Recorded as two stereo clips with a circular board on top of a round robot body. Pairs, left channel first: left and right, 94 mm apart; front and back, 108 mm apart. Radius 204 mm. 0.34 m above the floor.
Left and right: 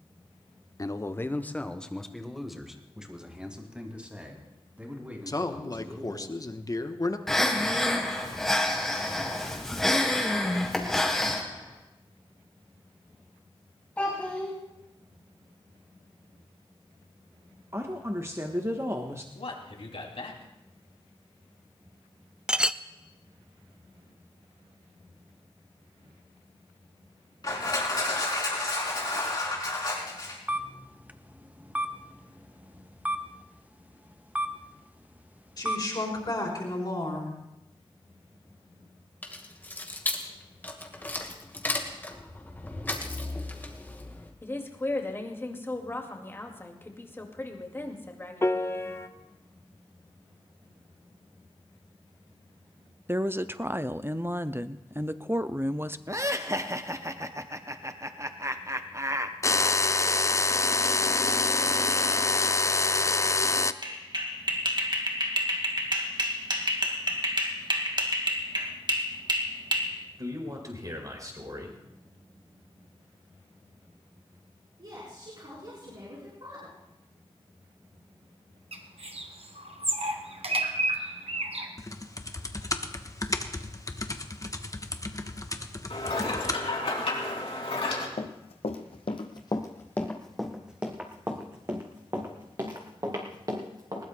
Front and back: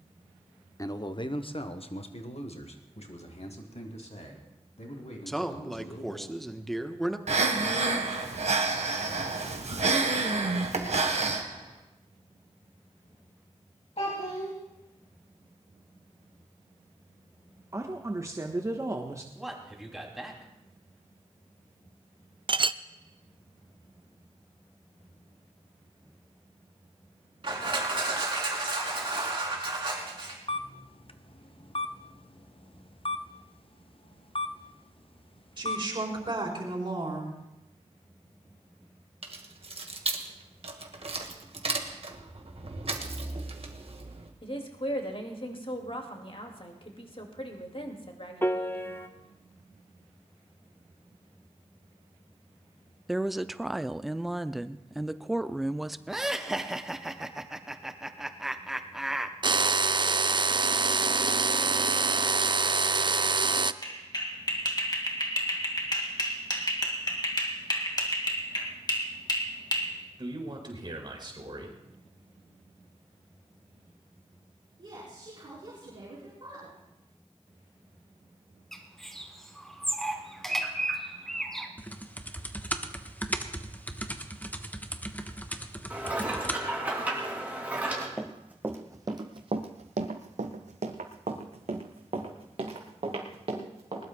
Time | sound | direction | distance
0.8 | a man speaking | 50° left | 1.1 m
5.3 | a man speaking | 85° left | 1.4 m
7.3 | breathing | 175° left | 2 m
14.0 | a child speaking | 15° left | 3.5 m
17.7 | a woman speaking | 135° right | 1.5 m
19.4 | a man speaking | 90° left | 3.5 m
22.5 | a clink | 165° right | 0.7 m
27.4 | crushing | 140° left | 4.5 m
30.5 | a camera shutter | 15° right | 1.0 m
35.6 | a woman speaking | 140° left | 5 m
39.2 | keys jangling | 160° left | 2 m
44.4 | a woman speaking | 25° left | 2.5 m
48.4 | a piano | 55° left | 1.3 m
53.1 | a woman speaking | 95° right | 0.8 m
56.1 | laughter | 100° right | 1.1 m
59.4 | a drill | 145° left | 0.6 m
63.8 | a clap | 50° right | 2.5 m
70.2 | a man speaking | 140° right | 4.5 m
74.8 | a woman speaking | 135° right | 5.5 m
78.7 | a bird | 85° right | 1.6 m
81.8 | typing on a keyboard | 65° left | 1.4 m
85.9 | dishes clattering | 105° left | 3.5 m
88.2 | running footsteps | 95° left | 1.4 m